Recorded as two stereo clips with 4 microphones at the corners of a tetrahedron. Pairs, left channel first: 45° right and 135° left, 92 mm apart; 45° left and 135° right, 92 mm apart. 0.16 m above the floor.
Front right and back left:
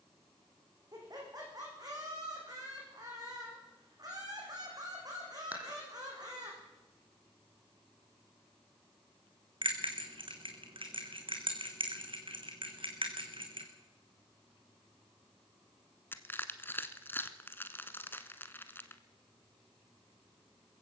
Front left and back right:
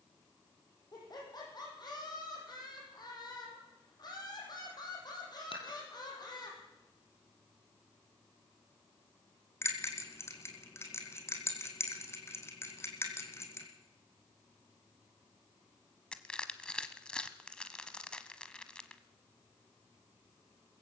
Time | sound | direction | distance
0.9 | laughter | 90° left | 7.5 m
5.5 | dishes clattering | 60° left | 3 m
9.6 | a bell | 110° left | 2.5 m
16.1 | crushing | 20° right | 1.1 m